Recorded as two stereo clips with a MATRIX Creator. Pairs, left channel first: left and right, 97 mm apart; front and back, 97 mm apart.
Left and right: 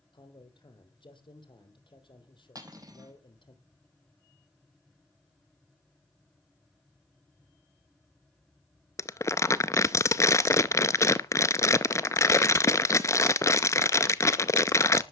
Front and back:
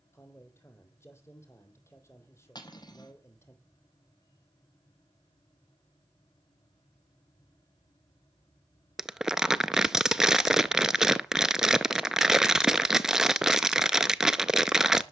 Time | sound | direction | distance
0.1 | a man speaking | 60° left | 3 m
2.5 | cutlery clinking | 40° right | 2.5 m
9.0 | crumpling | 100° left | 0.5 m